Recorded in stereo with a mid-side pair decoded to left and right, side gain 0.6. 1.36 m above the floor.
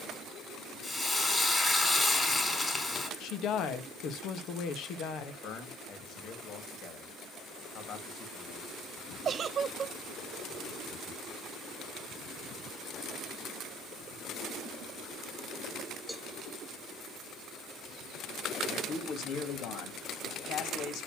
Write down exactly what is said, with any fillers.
She died. This was the way she died. Burn and smear the walls together. How about the two? The food was nearly gone. Castaways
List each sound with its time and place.
0.8 s frying: 15° left, 3 m
3.2 s a woman speaking: 60° left, 1.8 m
5.4 s a man speaking: 50° left, 2.5 m
9.2 s a giggle: 40° right, 0.7 m
16.1 s a cowbell: 5° right, 0.8 m
18.7 s a man speaking: 65° left, 3 m